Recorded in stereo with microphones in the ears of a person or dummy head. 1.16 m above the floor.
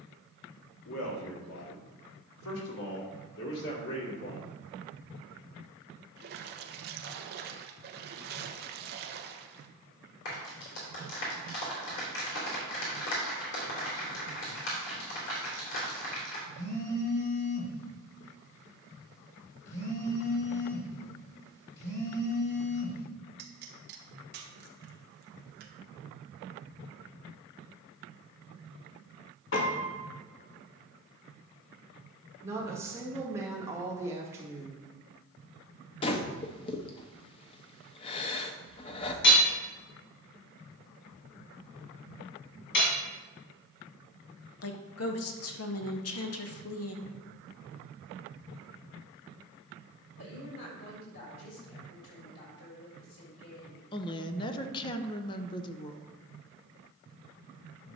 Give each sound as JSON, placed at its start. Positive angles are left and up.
{"t": 0.8, "sound": "a man speaking", "side_deg": 85, "distance_m": 2.0}
{"t": 6.2, "sound": "a splash", "side_deg": -50, "distance_m": 0.9}
{"t": 10.2, "sound": "a clap", "side_deg": 65, "distance_m": 3.0}
{"t": 16.5, "sound": "a phone buzzing", "side_deg": 50, "distance_m": 2.0}
{"t": 23.4, "sound": "a pop", "side_deg": -50, "distance_m": 1.2}
{"t": 29.5, "sound": "a piano", "side_deg": 60, "distance_m": 1.9}
{"t": 32.4, "sound": "a woman speaking", "side_deg": -15, "distance_m": 1.8}
{"t": 36.0, "sound": "breathing", "side_deg": 30, "distance_m": 0.9}
{"t": 39.2, "sound": "hammering", "side_deg": 65, "distance_m": 2.5}
{"t": 44.6, "sound": "a woman speaking", "side_deg": 70, "distance_m": 1.3}
{"t": 50.2, "sound": "a woman speaking", "side_deg": 70, "distance_m": 4.5}
{"t": 53.9, "sound": "a woman speaking", "side_deg": 25, "distance_m": 0.7}